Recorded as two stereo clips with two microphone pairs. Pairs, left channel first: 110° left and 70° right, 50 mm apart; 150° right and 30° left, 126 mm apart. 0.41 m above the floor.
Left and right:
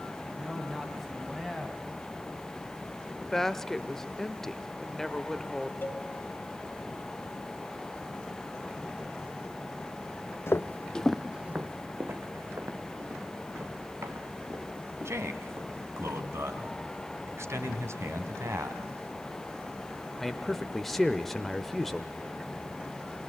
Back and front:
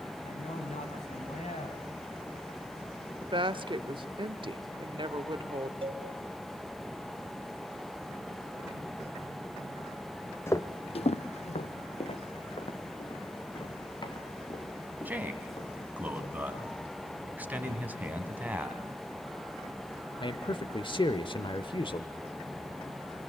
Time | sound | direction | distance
0.2 | a man speaking | 155° right | 3 m
3.2 | a woman speaking | 30° left | 1.0 m
5.8 | a cowbell | 65° left | 2 m
10.5 | footsteps | 140° left | 0.9 m
15.1 | a man speaking | 45° right | 2.5 m
20.2 | a man speaking | 165° right | 1.0 m